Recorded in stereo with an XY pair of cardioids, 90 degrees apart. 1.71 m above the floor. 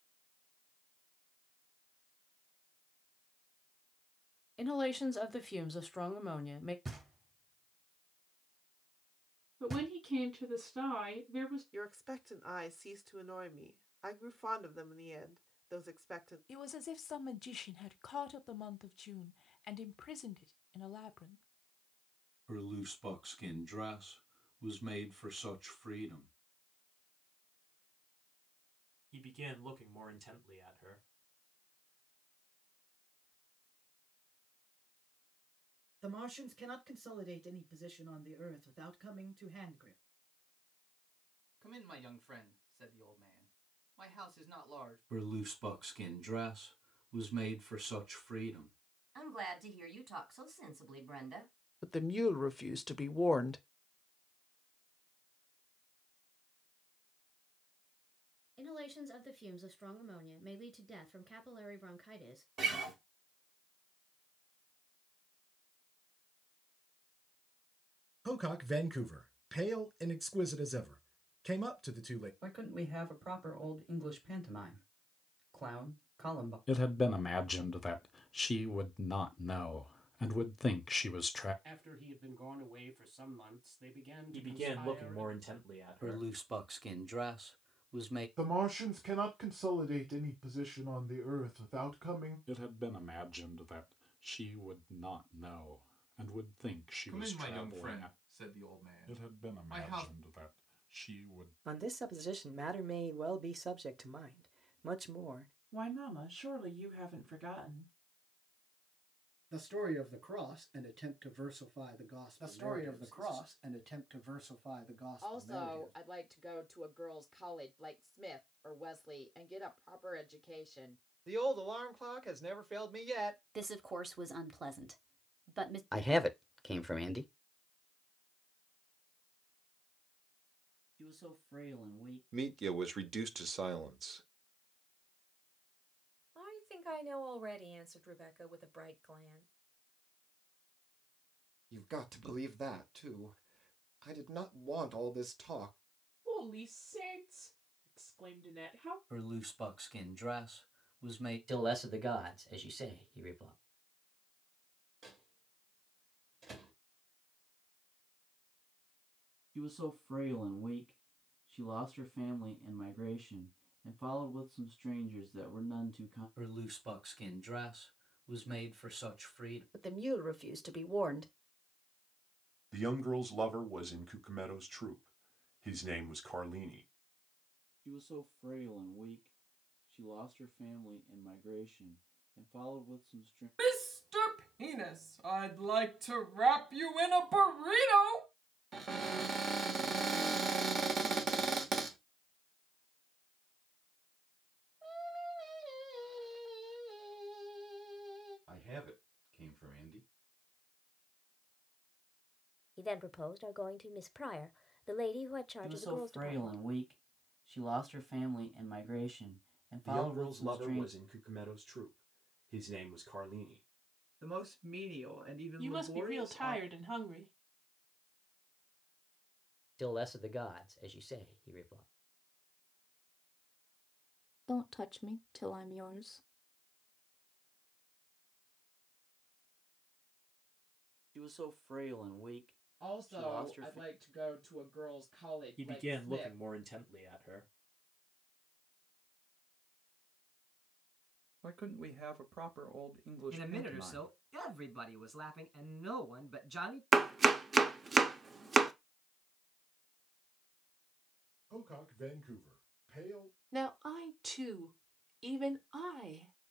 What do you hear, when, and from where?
4.6 s a woman speaking: 10° left, 0.8 m
6.8 s knocking: 40° right, 1.9 m
9.6 s a woman speaking: 40° right, 3.5 m
11.7 s a woman speaking: 25° right, 0.9 m
16.5 s a woman speaking: 60° left, 0.7 m
22.5 s a man speaking: 45° right, 3 m
29.1 s a man speaking: 60° right, 3.5 m
36.0 s a man speaking: 50° right, 3.5 m
41.6 s a man speaking: 65° right, 2.5 m
45.1 s a man speaking: 65° right, 2.5 m
49.1 s a woman speaking: 65° right, 3 m
51.8 s a woman speaking: 15° left, 0.6 m
58.6 s a woman speaking: 25° right, 1.9 m
62.6 s a guitar: 65° right, 1.9 m
68.2 s a man speaking: 20° right, 1.6 m
72.4 s a man speaking: 50° right, 2.5 m
76.7 s a man speaking: 25° left, 0.6 m
81.6 s a man speaking: 45° right, 3 m
84.3 s a man speaking: 65° right, 1.1 m
86.0 s a man speaking: 35° right, 0.9 m
88.4 s a man speaking: 40° right, 1.2 m
92.5 s a man speaking: 30° right, 0.8 m
97.1 s a man speaking: 50° right, 4.5 m
99.1 s a man speaking: 25° right, 1.6 m
101.7 s a man speaking: 45° right, 0.9 m
105.7 s a woman speaking: 65° right, 3.5 m
109.5 s a man speaking: 45° right, 3 m
112.4 s a man speaking: 40° right, 2 m
115.2 s a woman speaking: 15° right, 0.7 m
121.3 s a woman speaking: 30° right, 1.2 m
123.5 s a woman speaking: 40° right, 1.0 m
125.9 s a man speaking: 5° right, 0.7 m
131.0 s a man speaking: 35° right, 3 m
132.3 s a man speaking: 55° right, 0.8 m
136.3 s a woman speaking: 35° right, 1.5 m
141.7 s a man speaking: 55° right, 0.9 m
146.2 s a woman speaking: 40° right, 4 m
149.1 s a man speaking: 45° right, 2.5 m
151.5 s a man speaking: 45° right, 1.9 m
155.0 s a microwave: 55° right, 1.3 m
159.6 s a man speaking: 35° right, 2.5 m
166.4 s a man speaking: 55° right, 2.5 m
169.7 s a woman speaking: 25° right, 1.2 m
172.7 s a man speaking: 40° right, 1.9 m
177.8 s a man speaking: 35° right, 3.5 m
183.6 s a shout: 60° right, 0.5 m
188.7 s a cupboard door: 60° right, 1.0 m
194.8 s singing: 35° right, 1.8 m
198.5 s a man speaking: 55° right, 3 m
202.8 s a woman speaking: 15° left, 0.7 m
205.6 s a man speaking: 35° right, 1.9 m
209.8 s a man speaking: 55° right, 4 m
214.2 s a woman speaking: 45° right, 3 m
215.6 s a woman speaking: 35° right, 2.5 m
219.8 s a man speaking: 5° left, 0.6 m
224.5 s a woman speaking: 20° left, 0.5 m
231.2 s a man speaking: 45° right, 0.9 m
232.8 s a woman speaking: 45° right, 3.5 m
235.6 s a man speaking: 35° right, 3.5 m
241.4 s a man speaking: 65° right, 1.0 m
243.3 s a man speaking: 35° right, 2.5 m
246.9 s chopping: 40° right, 0.6 m
251.5 s a man speaking: 45° right, 1.9 m
253.5 s a woman speaking: 40° right, 1.2 m